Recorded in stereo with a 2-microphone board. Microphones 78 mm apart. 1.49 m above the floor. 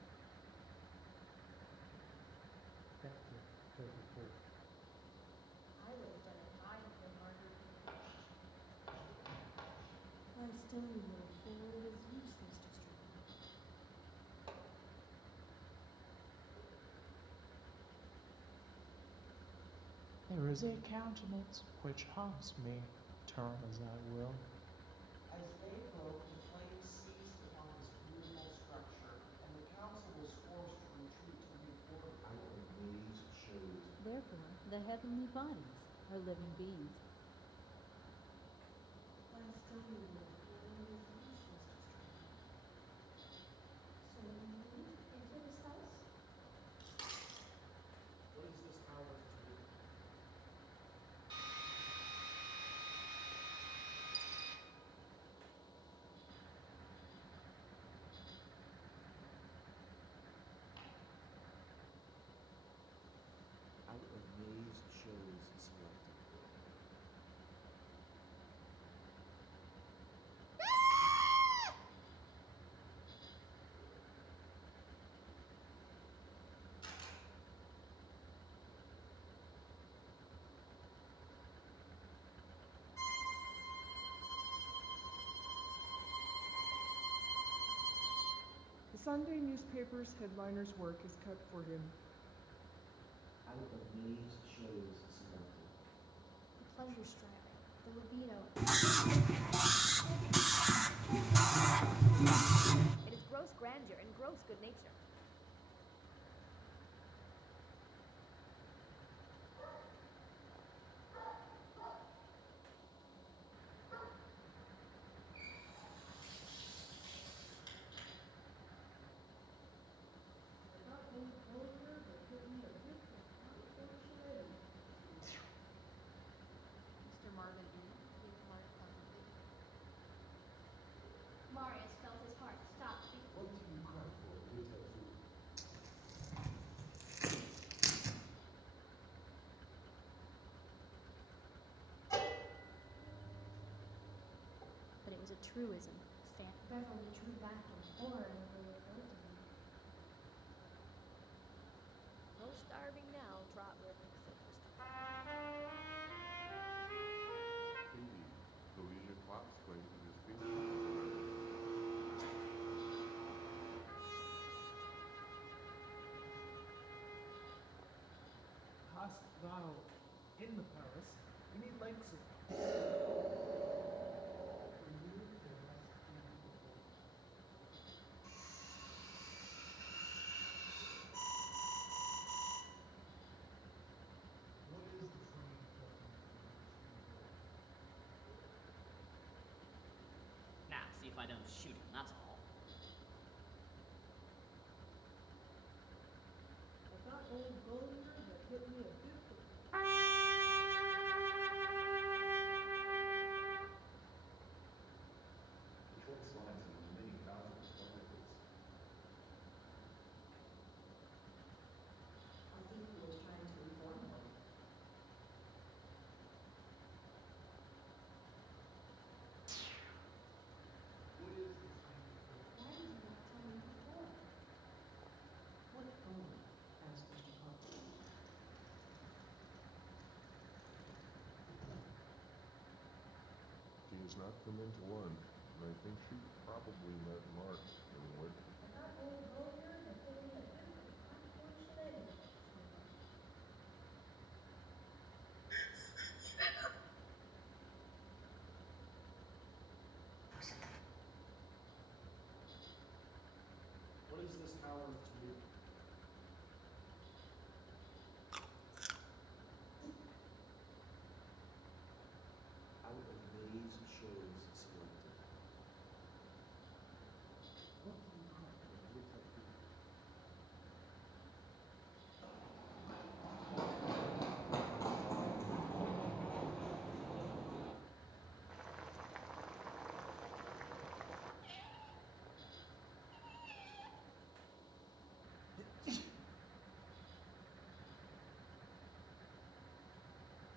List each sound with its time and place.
3.0 s a man speaking: 40° right (ahead or behind), 0.8 m
5.8 s a woman speaking: 70° left (ahead or behind), 3 m
7.9 s writing: 85° left, 3.5 m
10.3 s a woman speaking: 75° left (ahead or behind), 1.6 m
14.5 s hammering: 80° right, 1.9 m
20.3 s a woman speaking: 55° right (ahead or behind), 0.8 m
25.3 s a woman speaking: 90° left, 7 m
32.2 s a man speaking: 55° left (ahead or behind), 4.5 m
34.0 s a woman speaking: 65° left (ahead or behind), 0.6 m
39.3 s a woman speaking: 25° right (ahead or behind), 3.5 m
44.0 s a woman speaking: 60° right (ahead or behind), 5 m
46.5 s a crack: 80° left, 6 m
48.3 s a man speaking: 65° right (ahead or behind), 5 m
51.3 s a drill: 90° right, 3 m
54.1 s a dropped coin: 20° right (ahead or behind), 1.1 m
60.8 s ticking: 85° left, 5.5 m
63.9 s a man speaking: 35° right (ahead or behind), 0.8 m
70.6 s a scream: 40° right (ahead or behind), 0.5 m
76.8 s a camera shutter: 85° left, 5.5 m
83.0 s a violin: 40° left (ahead or behind), 7 m
88.9 s a woman speaking: 25° right (ahead or behind), 0.6 m
93.5 s a man speaking: 15° right (ahead or behind), 3 m
96.6 s a woman speaking: 45° left (ahead or behind), 1.1 m
98.6 s a scream: centre (ahead or behind), 0.7 m
103.1 s a woman speaking: 30° left (ahead or behind), 0.6 m
109.6 s a dog barking: 40° left (ahead or behind), 7.5 m
115.3 s a running tap: 75° left (ahead or behind), 7.5 m
117.7 s crushing: 70° left (ahead or behind), 5.5 m
120.7 s a woman speaking: 50° right (ahead or behind), 3 m
125.2 s a gunshot: 40° left (ahead or behind), 1.5 m
127.0 s a woman speaking: 65° left (ahead or behind), 1.3 m
131.5 s a woman speaking: 30° right (ahead or behind), 3 m
133.3 s a man speaking: 85° left, 5 m
135.6 s tearing paper: 40° right (ahead or behind), 2 m
142.1 s a bell: 50° left (ahead or behind), 2 m
145.1 s a woman speaking: 45° left (ahead or behind), 0.6 m
146.6 s a woman speaking: 80° right, 2.5 m
152.4 s a woman speaking: 5° right (ahead or behind), 0.7 m
154.8 s a trumpet: 35° left (ahead or behind), 2 m
157.9 s a man speaking: 20° left (ahead or behind), 1.1 m
160.4 s a blender: 55° left (ahead or behind), 8 m
163.9 s a trumpet: 40° left (ahead or behind), 1.1 m
168.9 s a man speaking: 30° left (ahead or behind), 1.2 m
172.5 s an explosion: 60° right (ahead or behind), 5.5 m
174.8 s a woman speaking: 75° right (ahead or behind), 6 m
178.2 s cutlery clinking: 40° left (ahead or behind), 6 m
181.1 s an alarm: 35° left (ahead or behind), 1.7 m
184.7 s a man speaking: 60° right (ahead or behind), 6.5 m
190.7 s a man speaking: 5° left (ahead or behind), 1.4 m
196.9 s a woman speaking: 70° right (ahead or behind), 2.5 m
199.7 s a trumpet: 30° right (ahead or behind), 0.7 m
205.9 s a man speaking: 30° left (ahead or behind), 5.5 m
212.5 s a woman speaking: 75° left (ahead or behind), 6.5 m
219.5 s a whoosh: 60° right (ahead or behind), 2 m
221.1 s a man speaking: 20° left (ahead or behind), 5 m
222.5 s a woman speaking: 55° right (ahead or behind), 5 m
225.7 s a woman speaking: 75° right (ahead or behind), 3.5 m
227.6 s crumpling: 80° left, 3.5 m
233.9 s a man speaking: 60° left (ahead or behind), 0.8 m
238.6 s a woman speaking: 25° left (ahead or behind), 6 m
245.5 s breathing: 45° left (ahead or behind), 0.9 m
250.3 s whispering: 5° left (ahead or behind), 1.6 m
254.1 s a man speaking: 85° left, 3.5 m
258.3 s chewing: 5° right (ahead or behind), 0.6 m
259.8 s a whoosh: 70° left (ahead or behind), 3 m
262.8 s a man speaking: 40° left (ahead or behind), 2.0 m
267.8 s a man speaking: 55° right (ahead or behind), 2.5 m
272.2 s running footsteps: 70° left (ahead or behind), 4 m; by 277.7 s 10° right (ahead or behind), 2.5 m
278.5 s boiling: 10° right (ahead or behind), 1.0 m
281.4 s a squeak: 10° left (ahead or behind), 0.9 m
285.6 s a sneeze: 55° right (ahead or behind), 0.9 m